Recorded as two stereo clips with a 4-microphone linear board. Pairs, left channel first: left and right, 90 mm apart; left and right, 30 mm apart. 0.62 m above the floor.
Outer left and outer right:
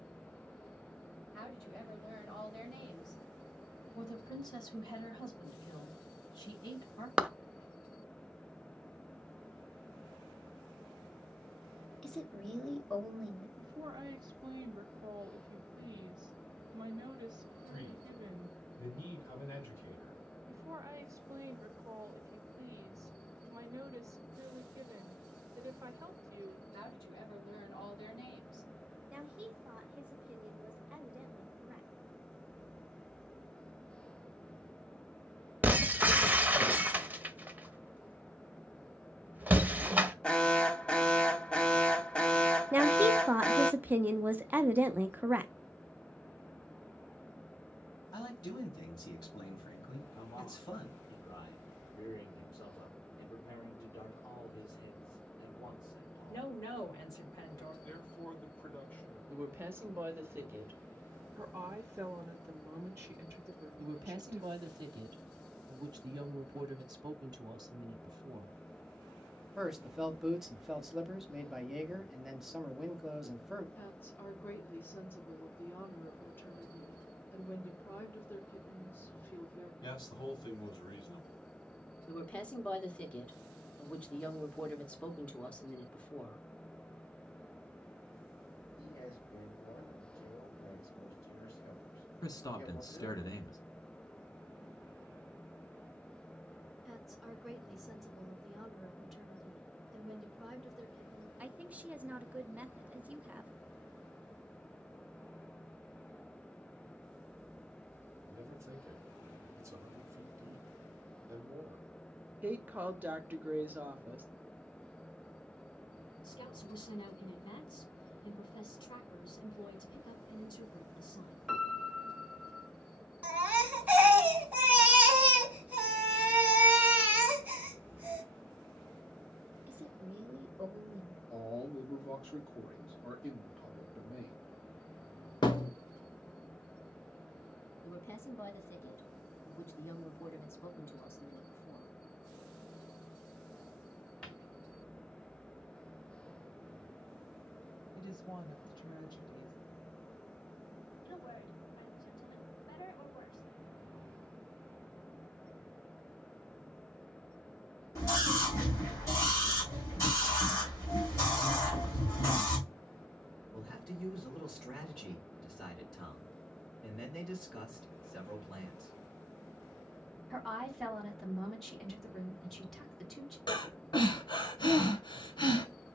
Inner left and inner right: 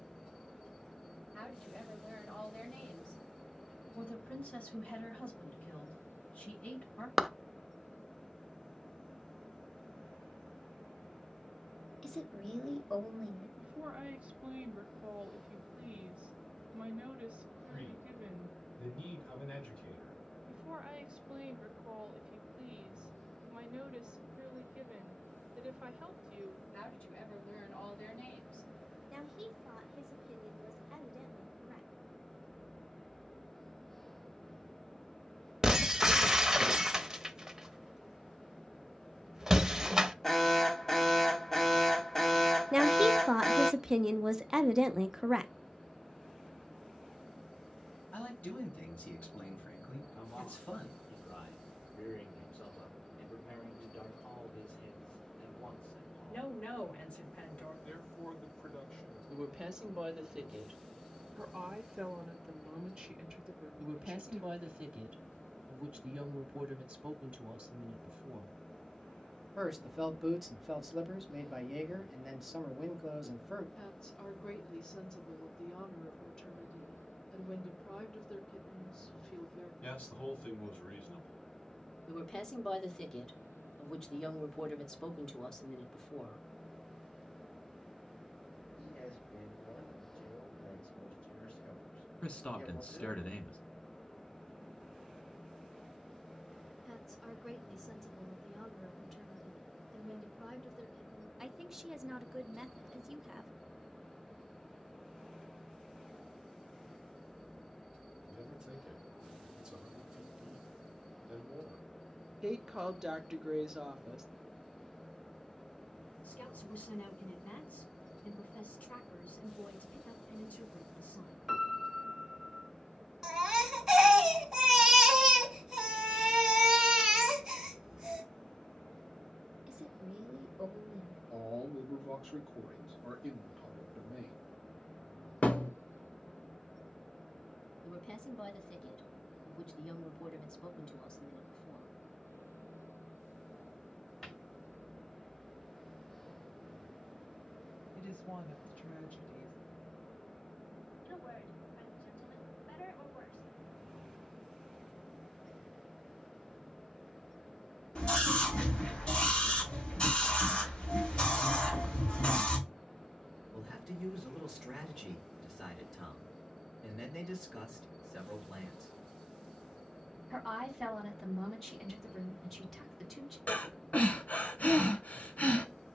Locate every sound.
1.3 s a woman speaking: 10° left (ahead or behind), 2.5 m
4.0 s a woman speaking: 50° left (ahead or behind), 3.5 m
7.2 s a clap: 10° right (ahead or behind), 0.5 m
12.0 s a woman speaking: 5° left (ahead or behind), 1.5 m
13.6 s a woman speaking: 50° right (ahead or behind), 0.8 m
17.7 s a man speaking: 30° left (ahead or behind), 4 m
20.5 s a woman speaking: 35° right (ahead or behind), 0.8 m
26.7 s a woman speaking: 45° left (ahead or behind), 3.5 m
29.1 s a woman speaking: 15° right (ahead or behind), 1.2 m
35.6 s breaking glass: 20° right (ahead or behind), 0.6 m
40.2 s an alarm: 10° left (ahead or behind), 0.7 m
42.7 s a woman speaking: 20° right (ahead or behind), 0.5 m
48.1 s a man speaking: 45° left (ahead or behind), 4 m
50.1 s a man speaking: 30° left (ahead or behind), 2.5 m
56.3 s a woman speaking: 40° left (ahead or behind), 3 m
57.8 s a man speaking: 20° left (ahead or behind), 2.0 m
59.3 s a woman speaking: 25° right (ahead or behind), 1.2 m
61.4 s a woman speaking: 25° right (ahead or behind), 0.8 m
63.8 s a woman speaking: 50° right (ahead or behind), 1.0 m
69.6 s a man speaking: 5° right (ahead or behind), 0.9 m
73.8 s a woman speaking: 25° left (ahead or behind), 1.0 m
79.8 s a man speaking: 50° left (ahead or behind), 3.5 m
82.1 s a woman speaking: 15° left (ahead or behind), 1.5 m
88.8 s a man speaking: 35° left (ahead or behind), 3.5 m
92.2 s a man speaking: 45° left (ahead or behind), 1.2 m
96.8 s a woman speaking: centre (ahead or behind), 1.7 m
101.4 s a woman speaking: 15° right (ahead or behind), 0.6 m
108.2 s a man speaking: 35° right (ahead or behind), 1.3 m
112.4 s a woman speaking: 20° right (ahead or behind), 0.8 m
116.2 s a woman speaking: 55° left (ahead or behind), 2.5 m
121.5 s a piano: 10° right (ahead or behind), 1.2 m
123.2 s a baby crying: 20° right (ahead or behind), 1.5 m
129.7 s a woman speaking: 20° right (ahead or behind), 1.4 m
131.3 s a man speaking: 5° left (ahead or behind), 1.3 m
135.4 s a thud: 55° left (ahead or behind), 1.0 m
137.8 s a woman speaking: 30° left (ahead or behind), 1.1 m
144.2 s a cupboard door: 10° left (ahead or behind), 2.5 m
147.9 s a woman speaking: 60° left (ahead or behind), 3 m
151.0 s a woman speaking: 50° left (ahead or behind), 2.5 m
157.9 s a scream: 35° left (ahead or behind), 3.5 m
163.5 s a man speaking: 5° left (ahead or behind), 2.0 m
170.3 s a woman speaking: centre (ahead or behind), 1.8 m
173.5 s breathing: 60° left (ahead or behind), 1.2 m